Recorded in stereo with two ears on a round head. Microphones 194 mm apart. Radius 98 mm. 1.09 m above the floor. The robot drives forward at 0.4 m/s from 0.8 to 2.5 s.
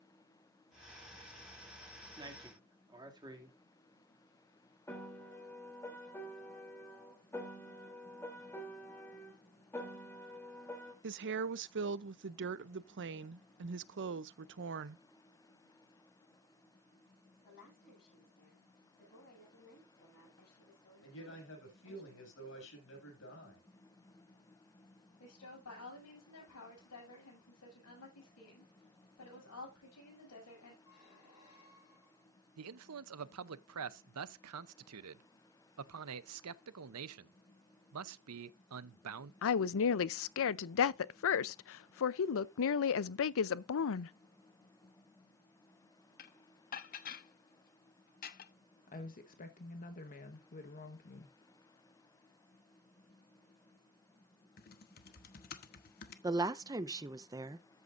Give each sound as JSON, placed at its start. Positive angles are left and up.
{"t": 2.2, "sound": "a man speaking", "side_deg": -20, "distance_m": 2.5}
{"t": 4.9, "sound": "a piano", "side_deg": 10, "distance_m": 3.0}
{"t": 11.0, "sound": "a woman speaking", "side_deg": -60, "distance_m": 0.6}
{"t": 17.4, "sound": "a woman speaking", "side_deg": 45, "distance_m": 7.0}
{"t": 21.0, "sound": "a man speaking", "side_deg": 60, "distance_m": 6.5}
{"t": 25.2, "sound": "a woman speaking", "side_deg": 75, "distance_m": 8.0}
{"t": 30.9, "sound": "a squeak", "side_deg": 70, "distance_m": 9.0}
{"t": 32.6, "sound": "a man speaking", "side_deg": -80, "distance_m": 0.7}
{"t": 39.4, "sound": "a woman speaking", "side_deg": 70, "distance_m": 0.6}
{"t": 46.2, "sound": "dishes clattering", "side_deg": 40, "distance_m": 0.8}
{"t": 48.9, "sound": "a woman speaking", "side_deg": 40, "distance_m": 1.2}
{"t": 54.6, "sound": "typing on a keyboard", "side_deg": 40, "distance_m": 1.0}
{"t": 56.2, "sound": "a woman speaking", "side_deg": -20, "distance_m": 0.7}